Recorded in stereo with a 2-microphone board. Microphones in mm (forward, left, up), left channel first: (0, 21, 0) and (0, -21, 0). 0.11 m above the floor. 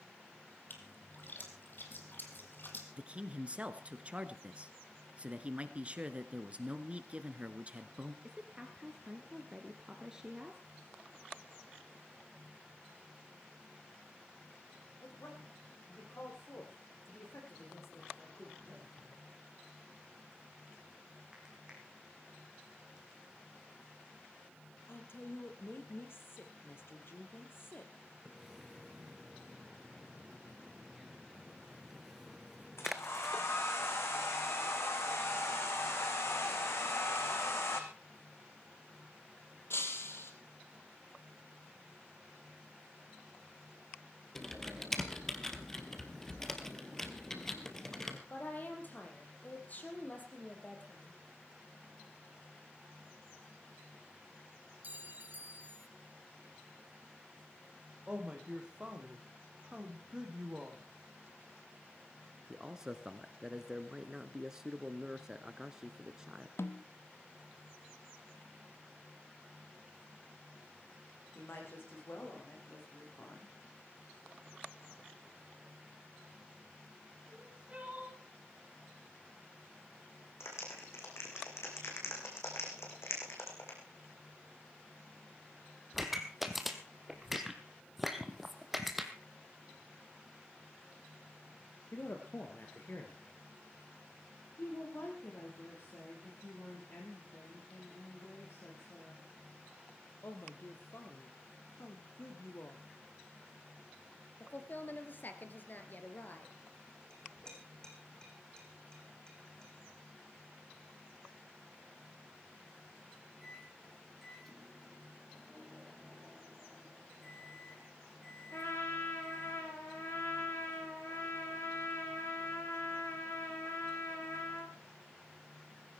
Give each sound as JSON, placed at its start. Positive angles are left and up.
{"t": 0.7, "sound": "a splash", "side_deg": 50, "distance_m": 2.5}
{"t": 3.0, "sound": "a man speaking", "side_deg": -30, "distance_m": 1.3}
{"t": 8.2, "sound": "a woman speaking", "side_deg": -15, "distance_m": 1.4}
{"t": 15.0, "sound": "a man speaking", "side_deg": 80, "distance_m": 8.5}
{"t": 18.2, "sound": "a crack", "side_deg": -20, "distance_m": 6.0}
{"t": 24.9, "sound": "a woman speaking", "side_deg": 60, "distance_m": 2.5}
{"t": 28.2, "sound": "a splash", "side_deg": -5, "distance_m": 0.8}
{"t": 32.8, "sound": "a hair dryer", "side_deg": 70, "distance_m": 2.5}
{"t": 39.7, "sound": "breaking glass", "side_deg": 65, "distance_m": 2.0}
{"t": 44.4, "sound": "typing on a keyboard", "side_deg": 10, "distance_m": 1.8}
{"t": 48.3, "sound": "a woman speaking", "side_deg": 40, "distance_m": 4.0}
{"t": 54.8, "sound": "a clink", "side_deg": -40, "distance_m": 1.0}
{"t": 58.1, "sound": "a man speaking", "side_deg": -20, "distance_m": 4.0}
{"t": 62.5, "sound": "a man speaking", "side_deg": -15, "distance_m": 1.1}
{"t": 66.6, "sound": "a snare drum", "side_deg": 75, "distance_m": 0.8}
{"t": 71.3, "sound": "a woman speaking", "side_deg": 60, "distance_m": 7.0}
{"t": 77.3, "sound": "crying", "side_deg": -25, "distance_m": 8.5}
{"t": 80.4, "sound": "a clap", "side_deg": 80, "distance_m": 5.0}
{"t": 85.9, "sound": "a pop", "side_deg": -5, "distance_m": 1.8}
{"t": 91.9, "sound": "a man speaking", "side_deg": 55, "distance_m": 2.0}
{"t": 94.6, "sound": "a woman speaking", "side_deg": 70, "distance_m": 4.5}
{"t": 100.2, "sound": "a man speaking", "side_deg": 60, "distance_m": 2.5}
{"t": 104.4, "sound": "a woman speaking", "side_deg": 45, "distance_m": 2.0}
{"t": 107.1, "sound": "a clink", "side_deg": 15, "distance_m": 4.5}
{"t": 113.4, "sound": "a microwave", "side_deg": 5, "distance_m": 3.0}
{"t": 118.5, "sound": "a trumpet", "side_deg": 65, "distance_m": 9.5}